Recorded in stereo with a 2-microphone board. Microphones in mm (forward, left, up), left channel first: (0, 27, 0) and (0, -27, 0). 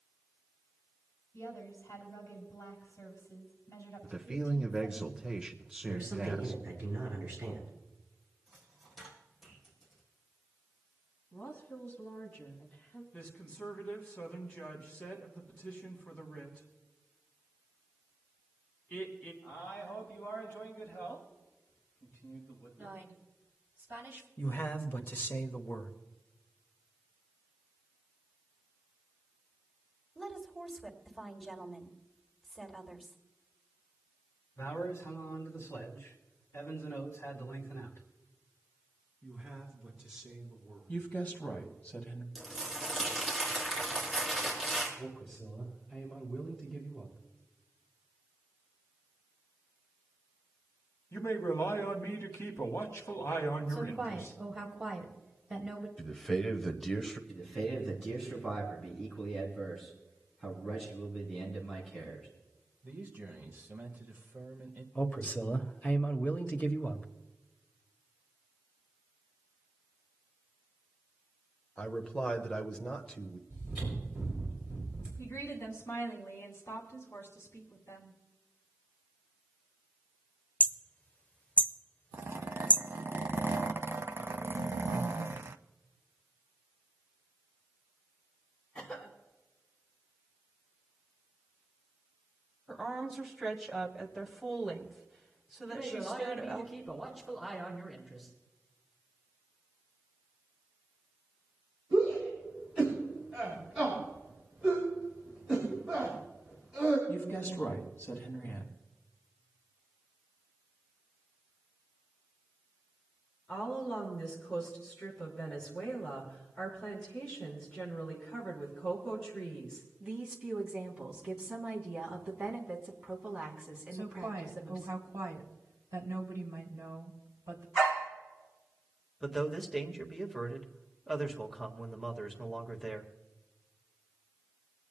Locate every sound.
1.3 s a woman speaking: 55° left (ahead or behind), 7 m
4.0 s a man speaking: 15° right (ahead or behind), 0.8 m
5.9 s a man speaking: 30° right (ahead or behind), 5.5 m
8.5 s a dropped coin: 5° right (ahead or behind), 4.5 m
11.3 s a woman speaking: 35° left (ahead or behind), 2.5 m
13.1 s a woman speaking: 25° left (ahead or behind), 3 m
19.4 s a man speaking: 30° left (ahead or behind), 7 m
22.8 s a woman speaking: 35° right (ahead or behind), 2.5 m
24.4 s a man speaking: 40° left (ahead or behind), 1.1 m
30.1 s a woman speaking: centre (ahead or behind), 1.7 m
34.6 s a man speaking: 50° left (ahead or behind), 2 m
39.2 s a man speaking: 15° right (ahead or behind), 4 m
40.9 s a woman speaking: 30° left (ahead or behind), 1.9 m
42.4 s crumpling: centre (ahead or behind), 4 m
45.0 s a man speaking: 10° left (ahead or behind), 2 m
51.1 s a man speaking: 55° left (ahead or behind), 1.8 m
53.7 s a woman speaking: 15° right (ahead or behind), 1.8 m
56.0 s a man speaking: 10° left (ahead or behind), 1.1 m
57.3 s a man speaking: 10° left (ahead or behind), 3 m
62.8 s a man speaking: 30° right (ahead or behind), 1.3 m
65.0 s a man speaking: 30° left (ahead or behind), 1.0 m
71.8 s a man speaking: 20° left (ahead or behind), 1.1 m
73.5 s chewing: 25° right (ahead or behind), 7.5 m
75.2 s a woman speaking: 55° left (ahead or behind), 2 m
80.6 s hammering: 25° left (ahead or behind), 0.6 m
82.1 s a zipper: 45° right (ahead or behind), 0.7 m
88.8 s a cough: 20° left (ahead or behind), 3 m
92.7 s a woman speaking: centre (ahead or behind), 1.7 m
95.7 s a man speaking: centre (ahead or behind), 4 m
101.9 s a shout: 15° right (ahead or behind), 5.5 m
107.1 s a woman speaking: 40° left (ahead or behind), 2.5 m
113.5 s a woman speaking: 20° left (ahead or behind), 5 m
120.0 s a woman speaking: 20° right (ahead or behind), 3 m
123.9 s a woman speaking: 55° right (ahead or behind), 2.5 m
127.8 s a dog barking: 15° left (ahead or behind), 7.5 m
129.2 s a man speaking: 5° left (ahead or behind), 1.3 m